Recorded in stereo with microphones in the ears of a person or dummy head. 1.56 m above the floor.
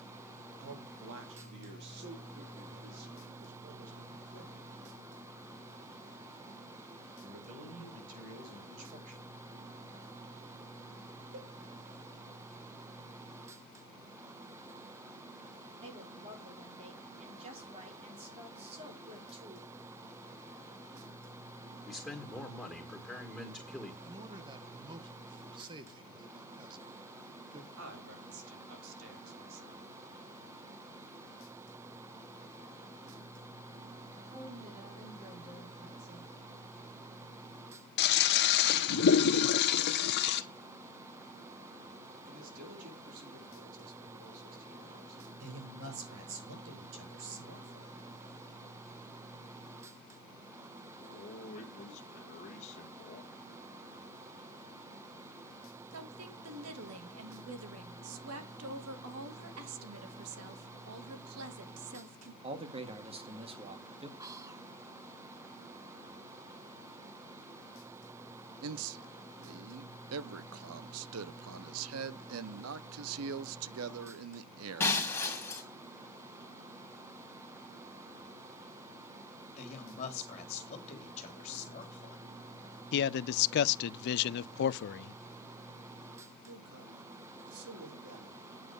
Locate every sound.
0.6 s a man speaking: 75° right (ahead or behind), 1.2 m; by 4.7 s 50° right (ahead or behind), 6.5 m
7.2 s a man speaking: 45° right (ahead or behind), 7.5 m
11.3 s a cowbell: 80° right, 3 m
15.8 s a woman speaking: 35° right (ahead or behind), 4 m
21.9 s a man speaking: 5° left (ahead or behind), 1.8 m
24.0 s a man speaking: 25° right (ahead or behind), 1.1 m
27.8 s a man speaking: 80° right, 4 m
34.3 s a woman speaking: 40° right (ahead or behind), 6 m
38.0 s a toilet flushing: 55° left (ahead or behind), 1.0 m
42.2 s a man speaking: 50° right (ahead or behind), 4 m
45.4 s a woman speaking: 85° right, 7 m
50.9 s a man speaking: 40° left (ahead or behind), 1.9 m
55.9 s a woman speaking: 85° right, 2.5 m
62.4 s a man speaking: 30° right (ahead or behind), 1.7 m
64.2 s whispering: 15° right (ahead or behind), 0.6 m
68.6 s a man speaking: 85° right, 0.9 m
74.8 s breaking glass: 10° left (ahead or behind), 2.5 m
79.6 s a woman speaking: 40° left (ahead or behind), 3.5 m
82.9 s a man speaking: 60° left (ahead or behind), 0.6 m
86.4 s a man speaking: 85° right, 5 m